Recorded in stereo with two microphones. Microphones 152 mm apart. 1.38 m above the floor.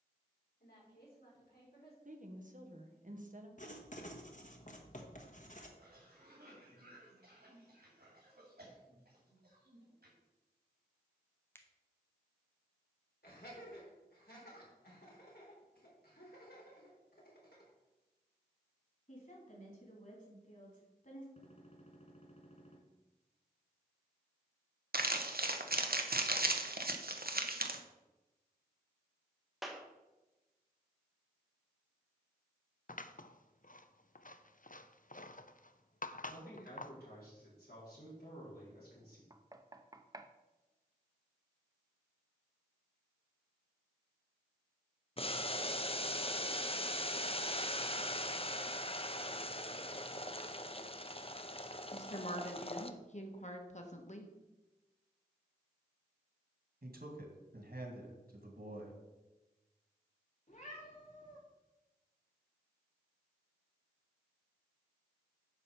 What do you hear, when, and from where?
0.6 s a woman speaking: 80° left, 4.5 m
2.0 s a woman speaking: 55° right (ahead or behind), 1.3 m
3.6 s writing: 55° left (ahead or behind), 1.2 m
5.8 s a cough: 85° right, 2.5 m
11.6 s a finger snap: 15° left (ahead or behind), 1.1 m
13.2 s laughter: 90° left, 4.5 m
19.1 s a woman speaking: 55° left (ahead or behind), 3.5 m
21.4 s a gunshot: 45° left (ahead or behind), 3 m
24.9 s crumpling: 75° right (ahead or behind), 0.9 m
29.6 s a clap: centre (ahead or behind), 1.1 m
32.9 s scissors: 60° left (ahead or behind), 0.5 m
36.3 s a man speaking: 85° left, 4 m
39.3 s knocking: 25° right (ahead or behind), 0.6 m
45.2 s boiling: 35° left (ahead or behind), 0.6 m
51.9 s a woman speaking: 50° left (ahead or behind), 1.4 m
56.8 s a man speaking: 75° right (ahead or behind), 2 m
60.5 s a cat meowing: 55° left (ahead or behind), 2.5 m